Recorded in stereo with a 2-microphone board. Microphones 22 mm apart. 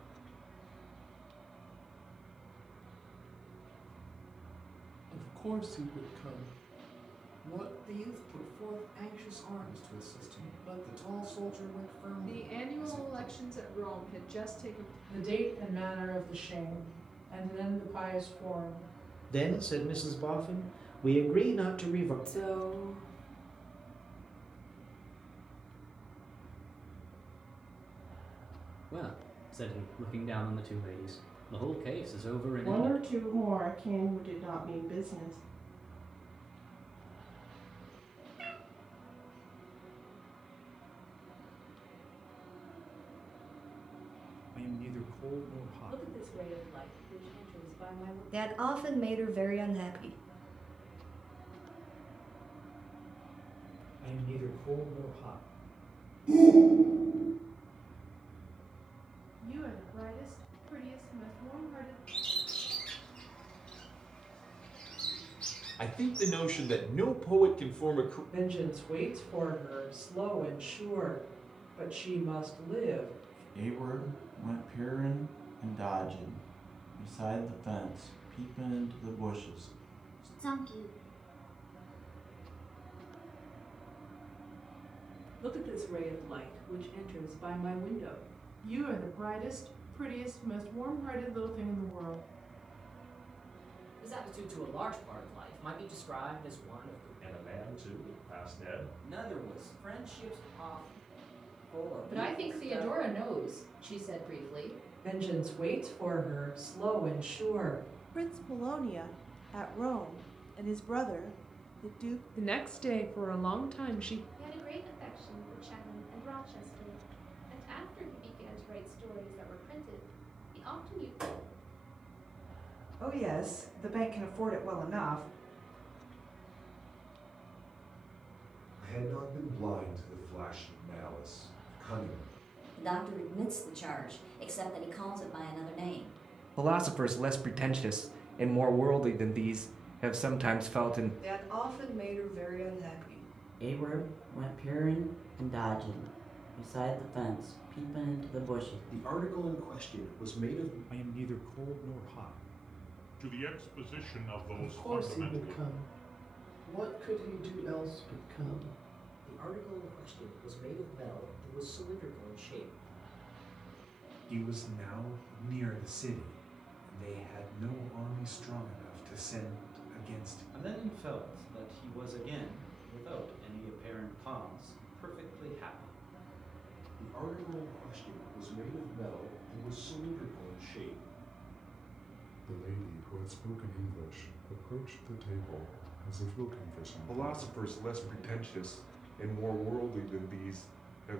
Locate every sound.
5.1 s a woman speaking: 15° right (ahead or behind), 0.7 m
7.8 s a man speaking: 80° right, 2.5 m
12.3 s a woman speaking: 45° left (ahead or behind), 1.2 m
15.1 s a woman speaking: 85° right, 2.5 m
19.3 s a man speaking: 65° left (ahead or behind), 0.9 m
22.2 s a woman speaking: 65° left (ahead or behind), 0.8 m
28.9 s a man speaking: 25° left (ahead or behind), 0.5 m
32.6 s a woman speaking: 70° right (ahead or behind), 0.8 m
38.4 s a cat meowing: 20° right (ahead or behind), 1.1 m
44.5 s a man speaking: 25° right (ahead or behind), 0.6 m
45.9 s a woman speaking: 65° right (ahead or behind), 2.5 m
48.3 s a woman speaking: 70° right (ahead or behind), 0.7 m
54.0 s a man speaking: 80° right, 2 m
56.3 s a shout: 60° right (ahead or behind), 3 m
59.4 s a woman speaking: 50° right (ahead or behind), 0.8 m
62.1 s a bird: 80° left, 1.2 m
65.8 s a man speaking: 60° left (ahead or behind), 0.8 m
68.3 s a woman speaking: 80° right, 2 m
73.5 s a man speaking: 10° right (ahead or behind), 0.9 m
80.4 s a woman speaking: 70° left (ahead or behind), 0.8 m
85.4 s a woman speaking: 80° right, 2.0 m
88.6 s a woman speaking: 35° right (ahead or behind), 1.3 m
94.0 s a man speaking: 75° right (ahead or behind), 2 m
97.2 s a man speaking: 85° right, 2.5 m
99.0 s a man speaking: 65° right (ahead or behind), 1.0 m
102.1 s a woman speaking: 60° right (ahead or behind), 2.0 m
105.0 s a woman speaking: 80° right, 2.5 m
108.2 s a woman speaking: 45° left (ahead or behind), 0.5 m
112.4 s a woman speaking: 60° left (ahead or behind), 0.6 m
114.4 s a woman speaking: 75° right (ahead or behind), 2 m
121.2 s a thud: 50° right (ahead or behind), 1.7 m
123.0 s a woman speaking: 60° right (ahead or behind), 1.7 m
128.8 s a man speaking: 65° right (ahead or behind), 1.8 m
132.8 s a woman speaking: 45° left (ahead or behind), 1.3 m
136.6 s a man speaking: 45° right (ahead or behind), 0.6 m
141.2 s a woman speaking: 80° right, 2 m
143.6 s a man speaking: 5° right (ahead or behind), 0.7 m
148.9 s a man speaking: 75° left (ahead or behind), 1.1 m
150.9 s a man speaking: 30° left (ahead or behind), 0.5 m
153.2 s a man speaking: 65° left (ahead or behind), 0.6 m
154.5 s a woman speaking: 85° right, 2.5 m
159.3 s a man speaking: 80° right, 2.0 m
164.3 s a man speaking: 60° right (ahead or behind), 2 m
170.5 s a man speaking: 80° right, 1.3 m
177.0 s a man speaking: 65° right (ahead or behind), 1.8 m
182.5 s a man speaking: 5° left (ahead or behind), 0.6 m
187.1 s a man speaking: 75° left (ahead or behind), 0.8 m